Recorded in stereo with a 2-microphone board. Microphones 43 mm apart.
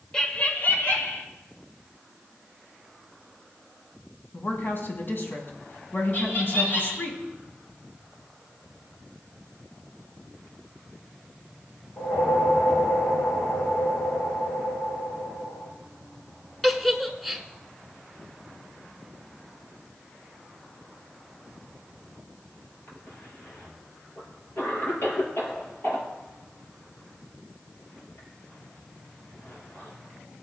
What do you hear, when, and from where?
0.1 s laughter: 15° left (ahead or behind), 0.9 m; by 1.2 s 65° left (ahead or behind), 1.8 m
4.3 s a woman speaking: 55° left (ahead or behind), 2.5 m
6.1 s laughter: 55° left (ahead or behind), 4 m
12.0 s a whoosh: 75° left (ahead or behind), 4.5 m
16.6 s a giggle: centre (ahead or behind), 0.9 m
22.9 s a cough: 65° left (ahead or behind), 6 m